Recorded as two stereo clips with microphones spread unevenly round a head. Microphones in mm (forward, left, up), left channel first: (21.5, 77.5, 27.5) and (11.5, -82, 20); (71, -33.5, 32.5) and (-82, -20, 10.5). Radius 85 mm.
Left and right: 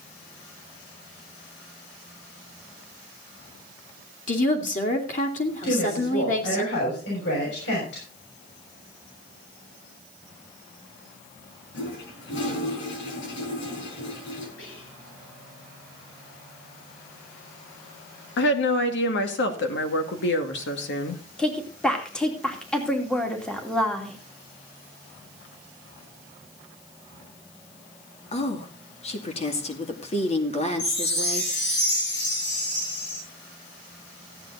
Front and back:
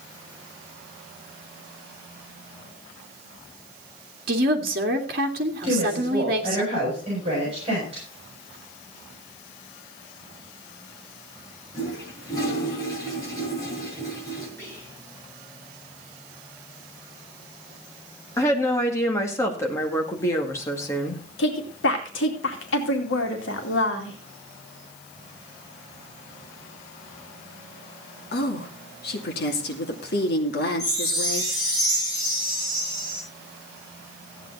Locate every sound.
4.3 s a woman speaking: 135° left, 2 m
5.6 s a woman speaking: 115° left, 6.5 m
11.7 s a toilet flushing: 65° left, 4.5 m
14.6 s whispering: 75° left, 7.5 m
18.4 s a woman speaking: 70° left, 2 m
21.4 s a woman speaking: straight ahead, 2.5 m
28.3 s a woman speaking: 30° left, 2.5 m
30.8 s a chime: 120° left, 9 m